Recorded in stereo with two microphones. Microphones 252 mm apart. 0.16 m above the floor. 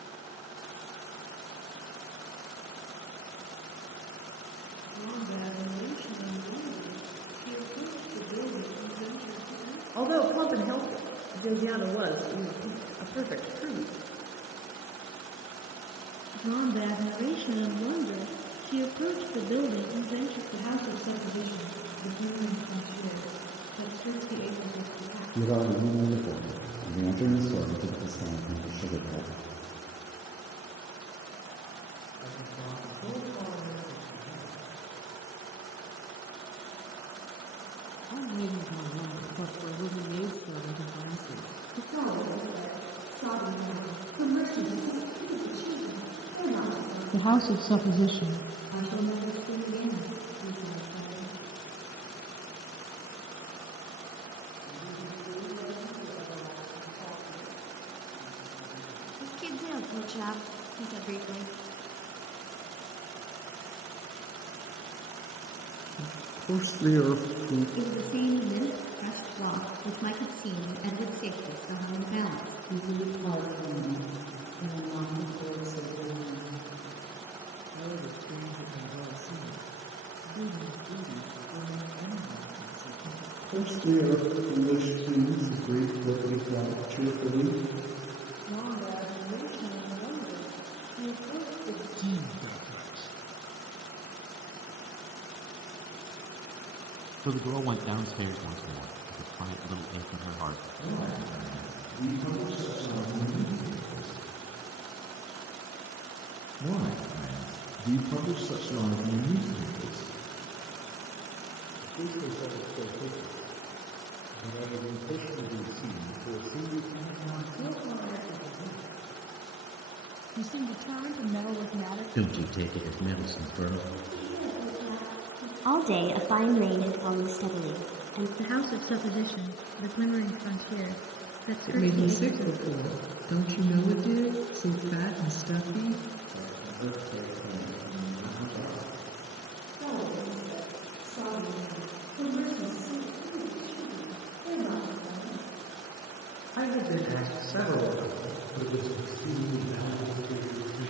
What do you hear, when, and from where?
4.8 s a woman speaking: 70° left (ahead or behind), 3.5 m
9.9 s a woman speaking: 10° right (ahead or behind), 3 m
16.4 s a woman speaking: 30° right (ahead or behind), 1.7 m
20.5 s a woman speaking: 75° left (ahead or behind), 4 m
25.4 s a man speaking: 15° left (ahead or behind), 3 m
32.2 s a man speaking: 30° left (ahead or behind), 6 m
38.1 s a woman speaking: 25° left (ahead or behind), 1.4 m
41.9 s a woman speaking: 75° right (ahead or behind), 6.5 m
47.1 s a woman speaking: 20° left (ahead or behind), 1.1 m
48.7 s a woman speaking: 75° left (ahead or behind), 4 m
54.6 s a woman speaking: 5° left (ahead or behind), 8.5 m
59.2 s a woman speaking: centre (ahead or behind), 1.8 m
66.0 s a man speaking: 10° left (ahead or behind), 1.5 m
67.8 s a woman speaking: 35° left (ahead or behind), 2 m
72.7 s a woman speaking: 25° left (ahead or behind), 5.5 m
77.7 s a woman speaking: 45° right (ahead or behind), 3.5 m
83.0 s a man speaking: 30° right (ahead or behind), 5 m
88.4 s a woman speaking: 30° left (ahead or behind), 6 m
92.0 s a man speaking: 20° right (ahead or behind), 1.4 m
97.2 s a man speaking: 20° right (ahead or behind), 1.0 m
100.8 s a man speaking: 40° left (ahead or behind), 9 m
106.6 s a man speaking: 5° right (ahead or behind), 3 m
111.8 s a man speaking: 30° left (ahead or behind), 3.5 m
116.9 s a man speaking: 40° left (ahead or behind), 4 m
120.4 s a woman speaking: 15° right (ahead or behind), 1.0 m
122.2 s a man speaking: 45° left (ahead or behind), 1.6 m
123.9 s a woman speaking: 60° right (ahead or behind), 5.5 m
125.7 s a woman speaking: 25° right (ahead or behind), 1.5 m
128.4 s a woman speaking: 60° left (ahead or behind), 1.9 m
131.7 s a woman speaking: 40° left (ahead or behind), 2 m
136.3 s a man speaking: 75° right (ahead or behind), 5 m
139.8 s a woman speaking: 35° right (ahead or behind), 9 m
146.6 s a man speaking: 60° left (ahead or behind), 5 m
148.6 s a man speaking: 80° left, 7.5 m